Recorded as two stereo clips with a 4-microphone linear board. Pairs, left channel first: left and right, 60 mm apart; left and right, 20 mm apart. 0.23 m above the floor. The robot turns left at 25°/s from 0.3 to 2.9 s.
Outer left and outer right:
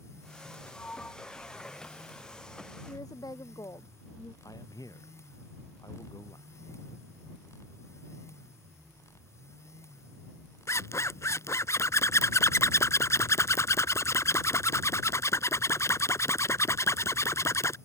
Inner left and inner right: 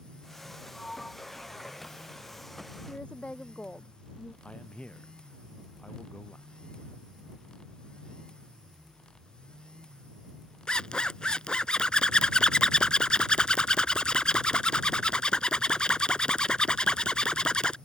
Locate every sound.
0.7 s a sliding door: 50° left; by 2.8 s straight ahead
2.9 s a woman speaking: 80° left
4.4 s a man speaking: 80° left
10.7 s a zipper: 50° left (ahead or behind)